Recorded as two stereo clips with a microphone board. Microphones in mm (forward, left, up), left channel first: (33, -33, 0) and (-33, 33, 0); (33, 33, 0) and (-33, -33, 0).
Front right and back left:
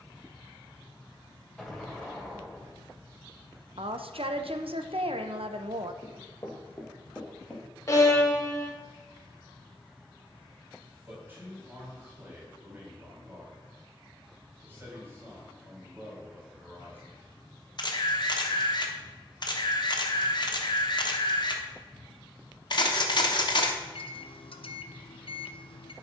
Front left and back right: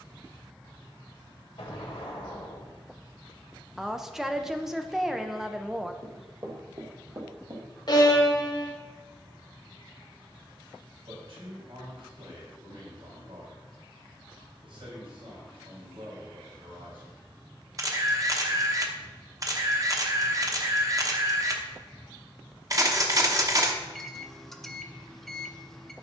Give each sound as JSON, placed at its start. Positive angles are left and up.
{"t": 1.6, "sound": "an explosion", "azimuth_deg": 45, "distance_m": 1.8}
{"t": 3.8, "sound": "a woman speaking", "azimuth_deg": 140, "distance_m": 0.7}
{"t": 6.0, "sound": "running footsteps", "azimuth_deg": -85, "distance_m": 2.0}
{"t": 7.9, "sound": "a violin", "azimuth_deg": 10, "distance_m": 1.1}
{"t": 11.1, "sound": "a man speaking", "azimuth_deg": -155, "distance_m": 3.5}
{"t": 17.8, "sound": "a camera shutter", "azimuth_deg": -80, "distance_m": 0.9}
{"t": 23.8, "sound": "a microwave", "azimuth_deg": -40, "distance_m": 0.6}